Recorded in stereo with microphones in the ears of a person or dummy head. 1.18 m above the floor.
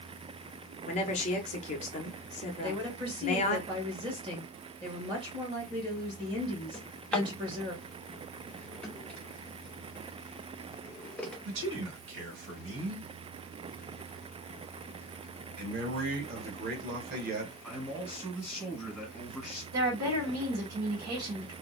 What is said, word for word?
whenever she executes them, said that they would have perceived that by resisting, they were much more likely to lose the Indies than to preserve. But you do not care for me. In memory of the great Lafayette, I am also the soldier that oversaw. There are better means of communication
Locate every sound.
0.9 s a woman speaking: 30° left (ahead or behind), 0.7 m
2.6 s a woman speaking: 30° right (ahead or behind), 1.1 m
6.7 s a drawer: 10° left (ahead or behind), 0.6 m
11.4 s a man speaking: 65° right (ahead or behind), 1.5 m
15.6 s a man speaking: 50° right (ahead or behind), 1.3 m
17.6 s a man speaking: 5° right (ahead or behind), 1.4 m
19.7 s a woman speaking: 85° right, 1.3 m